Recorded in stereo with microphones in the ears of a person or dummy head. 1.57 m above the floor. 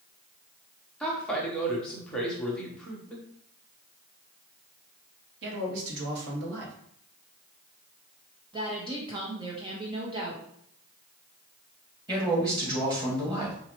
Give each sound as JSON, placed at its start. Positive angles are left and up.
{"t": 1.0, "sound": "a woman speaking", "side_deg": 5, "distance_m": 1.2}
{"t": 5.4, "sound": "a man speaking", "side_deg": -70, "distance_m": 1.7}
{"t": 8.5, "sound": "a woman speaking", "side_deg": -30, "distance_m": 1.3}
{"t": 12.1, "sound": "a man speaking", "side_deg": -25, "distance_m": 2.0}